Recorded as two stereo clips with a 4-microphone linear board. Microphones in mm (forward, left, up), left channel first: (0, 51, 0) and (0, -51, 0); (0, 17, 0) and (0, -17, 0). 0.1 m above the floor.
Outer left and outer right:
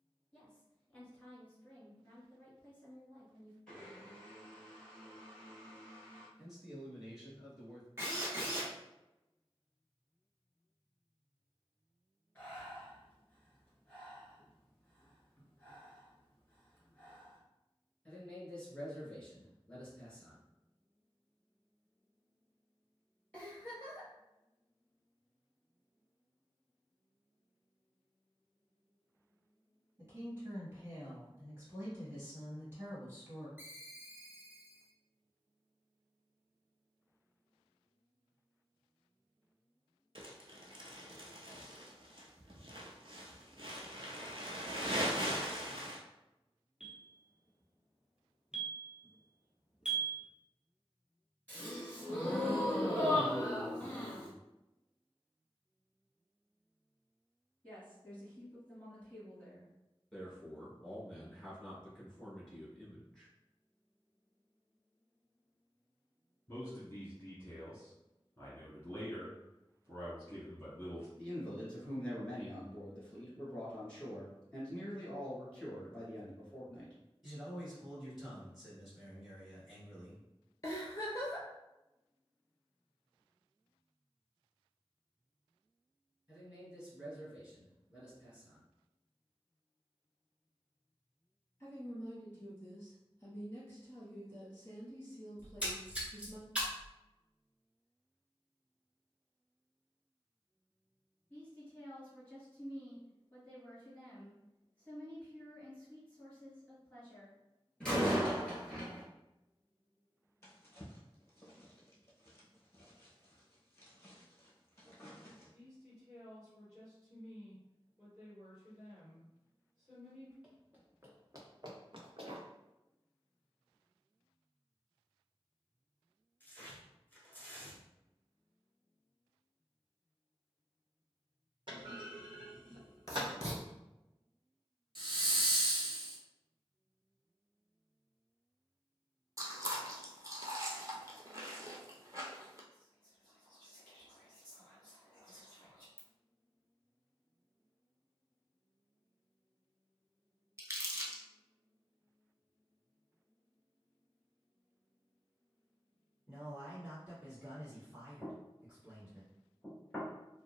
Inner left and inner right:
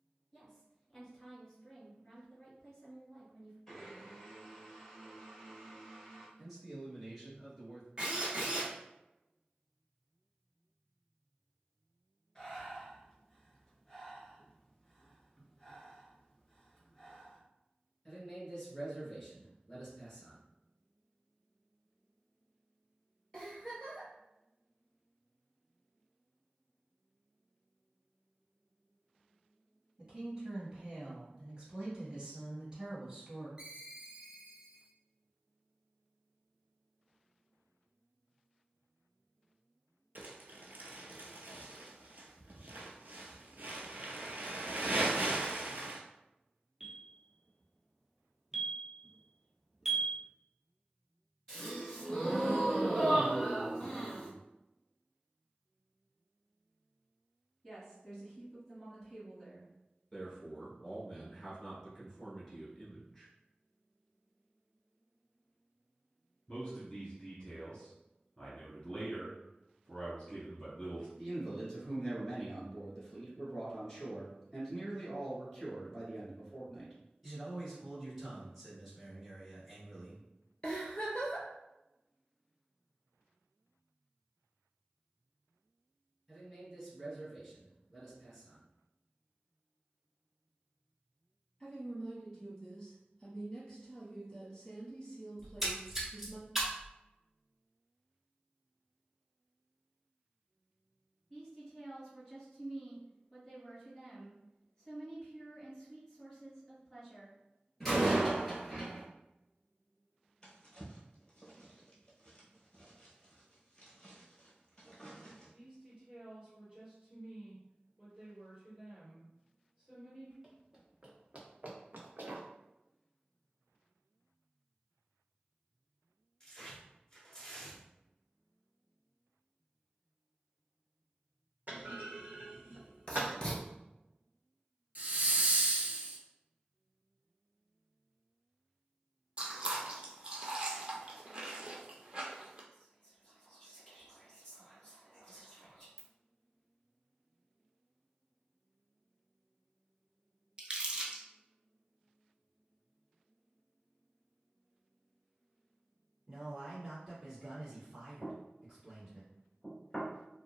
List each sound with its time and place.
0.3 s a woman speaking: 10° left (ahead or behind), 1.2 m; by 3.6 s 20° left (ahead or behind), 1.7 m
3.7 s a blender: 5° left (ahead or behind), 1.8 m
6.4 s a man speaking: centre (ahead or behind), 1.4 m
8.0 s a drill: 25° right (ahead or behind), 1.2 m
12.3 s breathing: 20° left (ahead or behind), 1.2 m
18.1 s a man speaking: 10° left (ahead or behind), 1.3 m
23.3 s a giggle: 10° left (ahead or behind), 1.6 m
30.0 s a woman speaking: 20° right (ahead or behind), 1.8 m
33.6 s a ringtone: 20° right (ahead or behind), 0.6 m
40.1 s crumpling: 60° right (ahead or behind), 0.5 m
46.8 s a bell: 5° right (ahead or behind), 0.7 m
51.5 s a gasp: 15° left (ahead or behind), 1.8 m
57.6 s a woman speaking: 15° left (ahead or behind), 1.8 m
60.1 s a man speaking: 5° left (ahead or behind), 1.2 m
66.5 s a man speaking: 25° left (ahead or behind), 1.3 m
71.2 s a man speaking: 10° left (ahead or behind), 1.4 m
77.2 s a man speaking: centre (ahead or behind), 1.4 m
80.6 s a giggle: 30° left (ahead or behind), 0.8 m
86.3 s a man speaking: 10° right (ahead or behind), 1.6 m
91.6 s a woman speaking: 25° left (ahead or behind), 1.6 m
95.4 s a splash: 10° right (ahead or behind), 0.8 m
101.3 s a woman speaking: 15° left (ahead or behind), 1.9 m
107.8 s a door slam: 10° left (ahead or behind), 1.5 m
110.4 s a drawer: 25° left (ahead or behind), 1.0 m
115.5 s a woman speaking: 10° right (ahead or behind), 2.0 m
120.4 s running footsteps: 10° right (ahead or behind), 1.2 m; by 122.5 s 80° right, 0.9 m
126.4 s tearing paper: 20° left (ahead or behind), 0.9 m
131.7 s a clunk: 55° right (ahead or behind), 1.0 m
133.1 s writing: 35° left (ahead or behind), 0.8 m
134.9 s a hiss: 50° right (ahead or behind), 0.6 m
139.4 s chewing: 35° right (ahead or behind), 0.6 m
142.7 s whispering: 15° left (ahead or behind), 1.9 m
146.0 s a ringtone: 30° left (ahead or behind), 0.7 m
150.6 s crumpling: 30° right (ahead or behind), 0.6 m
156.3 s a man speaking: 10° right (ahead or behind), 1.7 m
158.2 s knocking: 15° left (ahead or behind), 0.8 m